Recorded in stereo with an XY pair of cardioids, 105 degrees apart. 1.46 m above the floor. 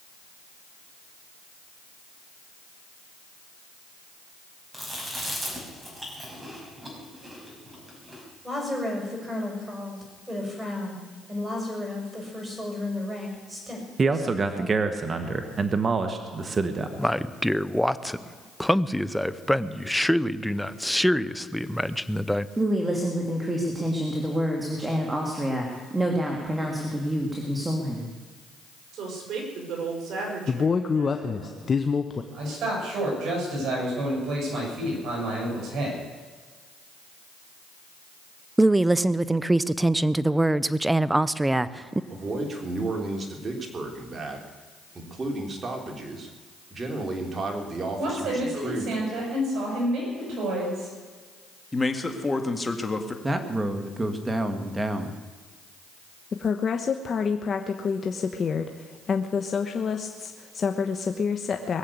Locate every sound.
4.7 s chewing: 15° right, 6 m
8.4 s a woman speaking: 15° right, 7 m
14.0 s a man speaking: 35° right, 1.3 m
17.0 s a man speaking: straight ahead, 0.7 m
22.6 s a woman speaking: 15° right, 2.5 m
28.9 s a woman speaking: 55° right, 6.5 m
30.5 s a man speaking: 35° left, 0.9 m
32.3 s a man speaking: 65° right, 9 m
38.6 s a woman speaking: 10° right, 0.6 m
42.1 s a man speaking: 35° right, 3.5 m
48.0 s a woman speaking: 65° right, 7.5 m
51.7 s a man speaking: 20° left, 2.0 m
53.2 s a man speaking: 15° right, 1.9 m
56.3 s a woman speaking: 40° left, 1.0 m